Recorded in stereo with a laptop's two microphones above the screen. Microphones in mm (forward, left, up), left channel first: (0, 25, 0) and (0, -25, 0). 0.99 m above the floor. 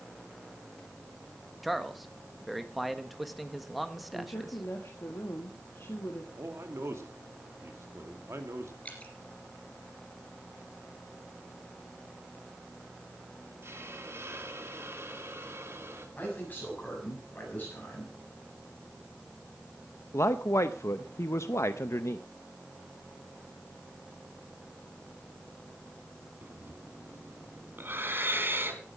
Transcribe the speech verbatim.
Charles, very quiet and twisting his long mustaches. If Jessie left the room, she would have... Oh, I knows it. I knows it. I think so, Carton, by this time. Like Whitefoot, he was white underneath.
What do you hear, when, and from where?
1.6 s a man speaking: 5° right (ahead or behind), 1.5 m
4.1 s a woman speaking: 60° left (ahead or behind), 1.5 m
6.3 s a man speaking: 70° right (ahead or behind), 2 m
8.8 s dripping: 30° left (ahead or behind), 2.5 m
13.6 s a hiss: 60° right (ahead or behind), 2.5 m
16.2 s a man speaking: 40° left (ahead or behind), 7 m
20.1 s a man speaking: 65° left (ahead or behind), 0.6 m
26.4 s breathing: 45° right (ahead or behind), 2.5 m